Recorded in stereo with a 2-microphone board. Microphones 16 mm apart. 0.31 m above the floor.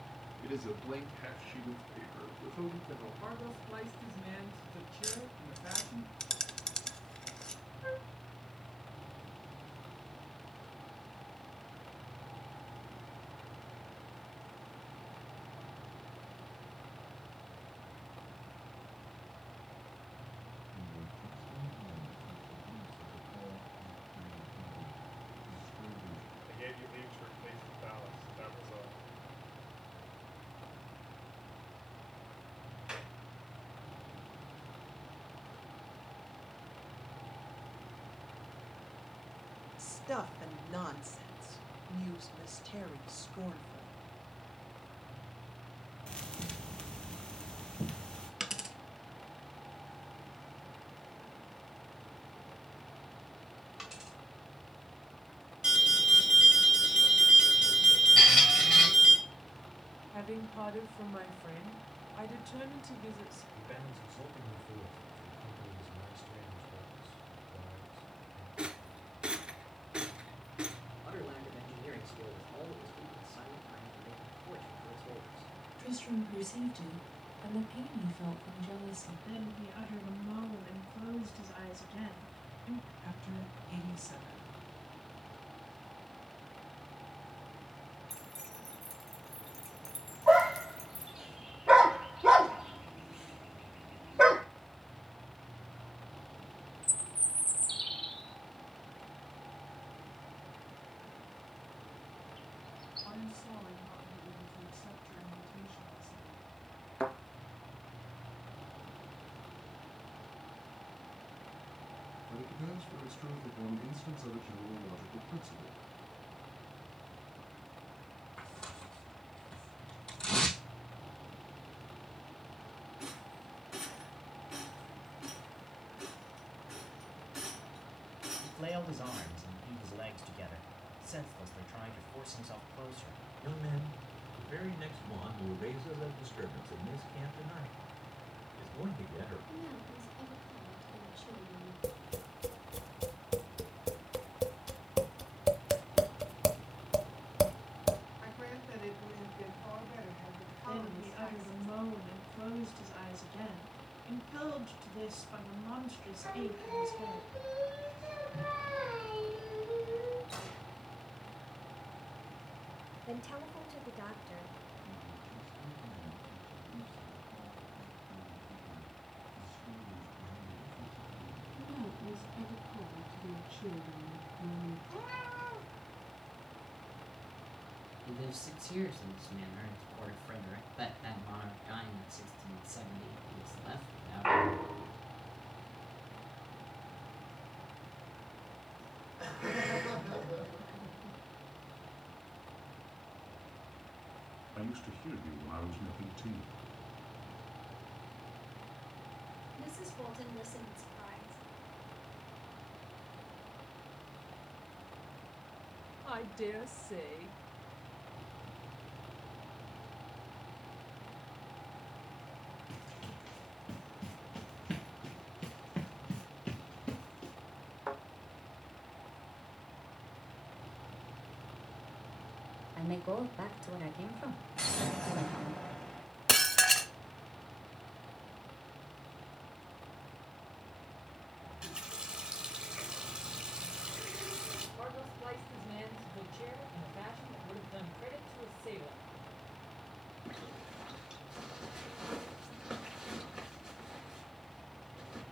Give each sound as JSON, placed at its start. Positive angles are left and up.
{"t": 0.4, "sound": "a man speaking", "side_deg": -15, "distance_m": 2.5}
{"t": 3.2, "sound": "a man speaking", "side_deg": -5, "distance_m": 4.5}
{"t": 5.0, "sound": "tapping", "side_deg": 45, "distance_m": 0.6}
{"t": 7.8, "sound": "a flute", "side_deg": 35, "distance_m": 0.7}
{"t": 20.7, "sound": "a man speaking", "side_deg": -20, "distance_m": 4.0}
{"t": 26.5, "sound": "a man speaking", "side_deg": -10, "distance_m": 4.5}
{"t": 32.9, "sound": "a clap", "side_deg": -50, "distance_m": 2.5}
{"t": 39.8, "sound": "a woman speaking", "side_deg": 20, "distance_m": 0.9}
{"t": 46.1, "sound": "a thud", "side_deg": 85, "distance_m": 1.4}
{"t": 48.4, "sound": "a dropped coin", "side_deg": -25, "distance_m": 0.6}
{"t": 53.8, "sound": "a dropped coin", "side_deg": -10, "distance_m": 4.5}
{"t": 55.6, "sound": "an alarm", "side_deg": -45, "distance_m": 3.5}
{"t": 58.2, "sound": "a squeak", "side_deg": 40, "distance_m": 2.5}
{"t": 60.1, "sound": "a woman speaking", "side_deg": 0, "distance_m": 1.3}
{"t": 63.5, "sound": "a man speaking", "side_deg": -10, "distance_m": 4.5}
{"t": 68.6, "sound": "a rattle", "side_deg": -80, "distance_m": 0.7}
{"t": 71.0, "sound": "a man speaking", "side_deg": 65, "distance_m": 3.0}
{"t": 75.8, "sound": "a woman speaking", "side_deg": 30, "distance_m": 1.7}
{"t": 79.2, "sound": "a woman speaking", "side_deg": -15, "distance_m": 3.5}
{"t": 83.0, "sound": "a woman speaking", "side_deg": 20, "distance_m": 2.5}
{"t": 88.1, "sound": "keys jangling", "side_deg": 5, "distance_m": 1.7}
{"t": 90.3, "sound": "a dog barking", "side_deg": -30, "distance_m": 2.0}
{"t": 96.8, "sound": "a bird", "side_deg": 35, "distance_m": 1.5}
{"t": 103.0, "sound": "a woman speaking", "side_deg": 55, "distance_m": 2.5}
{"t": 107.0, "sound": "a thud", "side_deg": 85, "distance_m": 1.9}
{"t": 112.3, "sound": "a man speaking", "side_deg": -40, "distance_m": 3.0}
{"t": 118.4, "sound": "tearing paper", "side_deg": 50, "distance_m": 2.0}
{"t": 123.0, "sound": "a rattle", "side_deg": -15, "distance_m": 3.5}
{"t": 128.4, "sound": "a man speaking", "side_deg": -35, "distance_m": 1.9}
{"t": 133.4, "sound": "a man speaking", "side_deg": -15, "distance_m": 4.5}
{"t": 139.5, "sound": "a woman speaking", "side_deg": 20, "distance_m": 1.6}
{"t": 141.8, "sound": "tapping", "side_deg": 15, "distance_m": 0.8}
{"t": 148.2, "sound": "a woman speaking", "side_deg": 35, "distance_m": 3.0}
{"t": 150.7, "sound": "a woman speaking", "side_deg": -25, "distance_m": 3.0}
{"t": 156.2, "sound": "singing", "side_deg": -60, "distance_m": 2.0}
{"t": 160.3, "sound": "a gunshot", "side_deg": 40, "distance_m": 1.2}
{"t": 163.1, "sound": "a woman speaking", "side_deg": 5, "distance_m": 1.2}
{"t": 164.8, "sound": "a man speaking", "side_deg": 10, "distance_m": 3.0}
{"t": 171.6, "sound": "a woman speaking", "side_deg": -50, "distance_m": 2.5}
{"t": 174.9, "sound": "a cat meowing", "side_deg": 75, "distance_m": 2.0}
{"t": 178.1, "sound": "a man speaking", "side_deg": -30, "distance_m": 4.0}
{"t": 184.2, "sound": "a clunk", "side_deg": -20, "distance_m": 0.7}
{"t": 188.8, "sound": "laughter", "side_deg": -20, "distance_m": 4.0}
{"t": 194.6, "sound": "a man speaking", "side_deg": -20, "distance_m": 2.5}
{"t": 199.6, "sound": "a woman speaking", "side_deg": -10, "distance_m": 4.5}
{"t": 206.1, "sound": "a woman speaking", "side_deg": 20, "distance_m": 0.9}
{"t": 212.7, "sound": "running footsteps", "side_deg": 0, "distance_m": 3.5}
{"t": 217.9, "sound": "a thud", "side_deg": -35, "distance_m": 3.5}
{"t": 222.8, "sound": "a woman speaking", "side_deg": -40, "distance_m": 1.1}
{"t": 224.6, "sound": "an explosion", "side_deg": 55, "distance_m": 1.9}
{"t": 226.3, "sound": "dishes clattering", "side_deg": 15, "distance_m": 0.6}
{"t": 231.5, "sound": "a running tap", "side_deg": -55, "distance_m": 1.6}
{"t": 234.8, "sound": "a man speaking", "side_deg": -5, "distance_m": 4.0}
{"t": 240.2, "sound": "a zipper", "side_deg": -35, "distance_m": 3.5}